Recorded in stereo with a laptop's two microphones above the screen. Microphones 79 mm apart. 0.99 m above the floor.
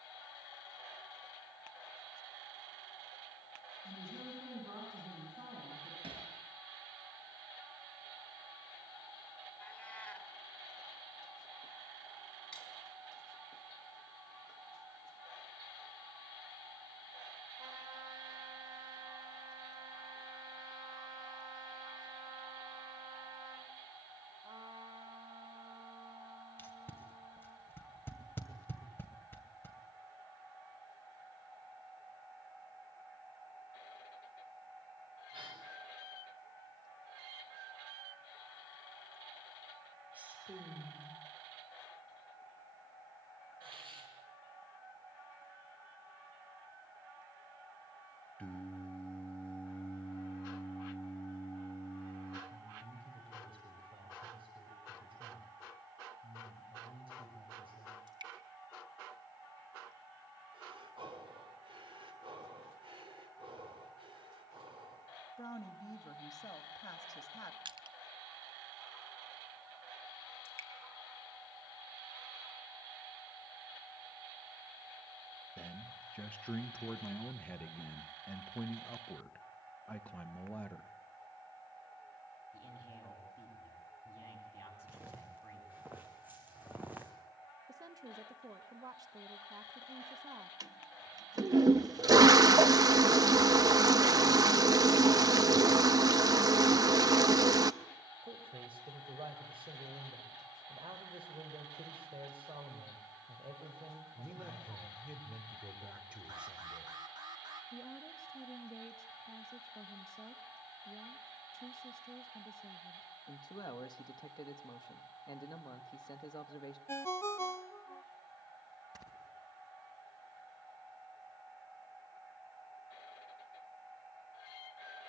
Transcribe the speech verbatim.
And there's no phone boxes in the sidewalk. Spoon. Brownie Beaver himself passed his hat. Then, gesturing toward my own head again and pointing upward, I climbed the ladder. Inhale deeply, yank the oxygen tank free. The sentries at the fort could watch the little craft with anxious eyes. Footprints hidden to right of a single window, and out of this window Kitty stared solemnly at everything. When he left home, he had meant to go back to it someday. The artist had engaged passage for himself, wife, two sisters, and a servant. In two hours he detected its motion, and in a month he sent his observation.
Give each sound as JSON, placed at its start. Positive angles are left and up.
{"t": 3.9, "sound": "a woman speaking", "side_deg": -55, "distance_m": 9.0}
{"t": 6.0, "sound": "hammering", "side_deg": -85, "distance_m": 5.0}
{"t": 9.6, "sound": "a cat meowing", "side_deg": 15, "distance_m": 2.0}
{"t": 12.5, "sound": "cutlery clinking", "side_deg": 10, "distance_m": 5.0}
{"t": 17.6, "sound": "a trumpet", "side_deg": -55, "distance_m": 4.5}
{"t": 24.4, "sound": "a trumpet", "side_deg": -65, "distance_m": 3.0}
{"t": 26.6, "sound": "tape being pulled", "side_deg": 25, "distance_m": 2.5}
{"t": 35.3, "sound": "a gasp", "side_deg": -75, "distance_m": 6.0}
{"t": 40.1, "sound": "a woman speaking", "side_deg": -20, "distance_m": 4.0}
{"t": 43.6, "sound": "a hiss", "side_deg": -75, "distance_m": 5.0}
{"t": 48.4, "sound": "singing", "side_deg": 15, "distance_m": 1.7}
{"t": 52.5, "sound": "a man speaking", "side_deg": -80, "distance_m": 5.5}
{"t": 58.1, "sound": "dripping", "side_deg": -60, "distance_m": 3.0}
{"t": 60.5, "sound": "breathing", "side_deg": -85, "distance_m": 2.5}
{"t": 65.4, "sound": "a woman speaking", "side_deg": 45, "distance_m": 1.4}
{"t": 67.7, "sound": "crushing", "side_deg": -65, "distance_m": 0.7}
{"t": 70.5, "sound": "dripping", "side_deg": 30, "distance_m": 4.0}
{"t": 75.6, "sound": "a man speaking", "side_deg": 15, "distance_m": 0.7}
{"t": 82.5, "sound": "a man speaking", "side_deg": 30, "distance_m": 9.5}
{"t": 84.9, "sound": "footsteps", "side_deg": -25, "distance_m": 4.0}
{"t": 87.7, "sound": "a woman speaking", "side_deg": -45, "distance_m": 1.0}
{"t": 90.6, "sound": "a toilet flushing", "side_deg": -45, "distance_m": 0.7}
{"t": 98.2, "sound": "a man speaking", "side_deg": -85, "distance_m": 3.5}
{"t": 104.2, "sound": "a man speaking", "side_deg": -15, "distance_m": 4.0}
{"t": 106.3, "sound": "an alarm", "side_deg": -55, "distance_m": 3.0}
{"t": 107.7, "sound": "a woman speaking", "side_deg": 10, "distance_m": 1.4}
{"t": 113.3, "sound": "a man speaking", "side_deg": 55, "distance_m": 1.6}
{"t": 116.9, "sound": "a ringtone", "side_deg": 30, "distance_m": 0.7}
{"t": 119.0, "sound": "snoring", "side_deg": -50, "distance_m": 3.0}